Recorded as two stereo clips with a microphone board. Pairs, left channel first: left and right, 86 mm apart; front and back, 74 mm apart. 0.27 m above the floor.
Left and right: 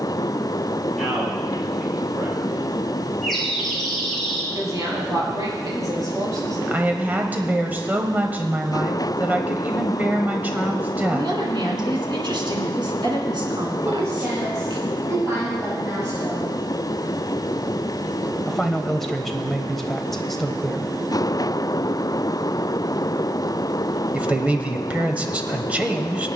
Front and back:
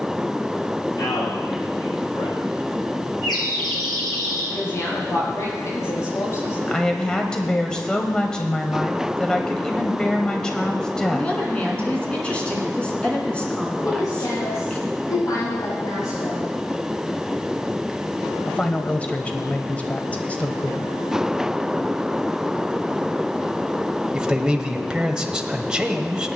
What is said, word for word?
Does Jan incorporate things in his courses? I have had to bear so much in my life that I could even bear my child's death. On the other hand, he is interested in this Oedipus complex. He is generous and finally let the master go. A final illustration will make these facts still clear. If they leave the appearances unchanged,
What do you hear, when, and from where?
0.9 s a man speaking: 5° left, 8 m; by 3.1 s 10° right, 9.5 m
3.2 s a bird: straight ahead, 5.5 m
4.5 s a woman speaking: 45° right, 6 m
6.7 s a woman speaking: 60° right, 1.2 m
11.1 s a woman speaking: 70° right, 3.5 m
13.8 s a woman speaking: 15° right, 6 m
18.5 s a man speaking: 5° left, 1.2 m
24.1 s a man speaking: 125° right, 1.0 m